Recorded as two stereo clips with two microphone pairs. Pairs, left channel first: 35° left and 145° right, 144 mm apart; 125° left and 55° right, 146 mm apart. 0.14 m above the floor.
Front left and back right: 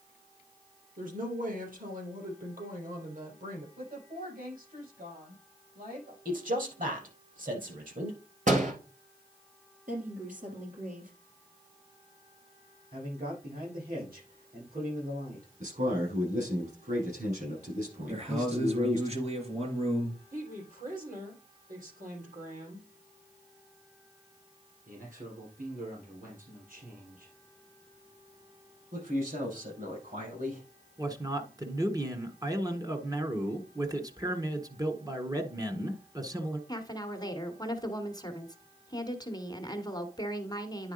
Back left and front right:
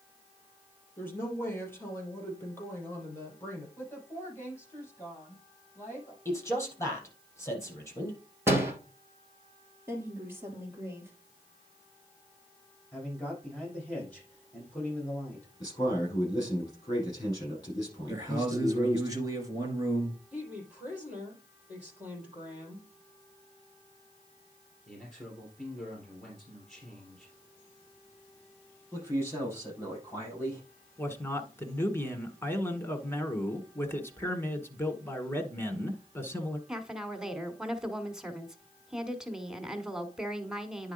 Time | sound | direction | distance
1.0 | a woman speaking | 160° right | 3 m
3.8 | a woman speaking | 160° right | 6.5 m
6.2 | a man speaking | 160° right | 4 m
8.5 | a door slam | 125° right | 2 m
9.9 | a woman speaking | 125° right | 3.5 m
12.9 | a man speaking | 155° right | 6.5 m
15.6 | a man speaking | 170° right | 5 m
18.1 | a man speaking | 115° right | 2.5 m
20.3 | a woman speaking | 135° right | 4.5 m
24.9 | a man speaking | 145° right | 3.5 m
28.9 | a man speaking | 160° right | 6 m
31.0 | a man speaking | 175° right | 1.1 m
36.7 | a woman speaking | 30° left | 1.1 m